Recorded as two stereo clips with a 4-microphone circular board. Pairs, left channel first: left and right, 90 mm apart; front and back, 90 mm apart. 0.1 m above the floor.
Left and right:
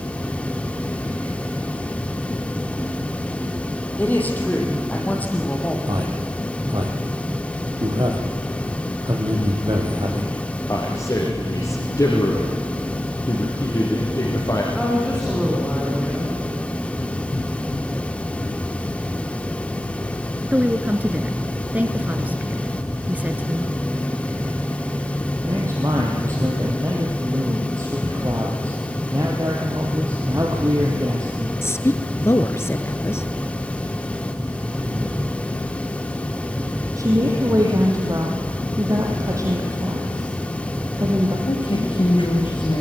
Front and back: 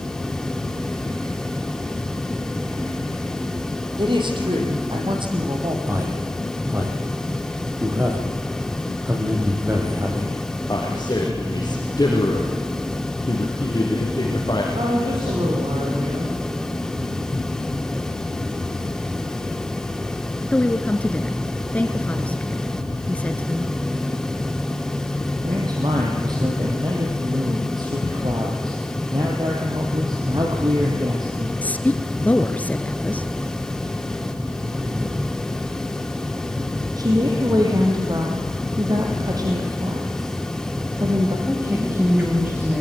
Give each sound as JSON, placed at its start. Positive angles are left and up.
{"t": 4.0, "sound": "a woman speaking", "azimuth_deg": 160, "distance_m": 4.5}
{"t": 5.9, "sound": "a man speaking", "azimuth_deg": -120, "distance_m": 5.0}
{"t": 10.7, "sound": "a man speaking", "azimuth_deg": 45, "distance_m": 4.0}
{"t": 14.7, "sound": "a woman speaking", "azimuth_deg": 180, "distance_m": 7.0}
{"t": 20.5, "sound": "a woman speaking", "azimuth_deg": -50, "distance_m": 1.3}
{"t": 25.4, "sound": "a man speaking", "azimuth_deg": -145, "distance_m": 3.5}
{"t": 31.6, "sound": "a woman speaking", "azimuth_deg": 60, "distance_m": 1.4}
{"t": 37.0, "sound": "a woman speaking", "azimuth_deg": -140, "distance_m": 3.5}
{"t": 41.5, "sound": "a woman speaking", "azimuth_deg": 110, "distance_m": 7.5}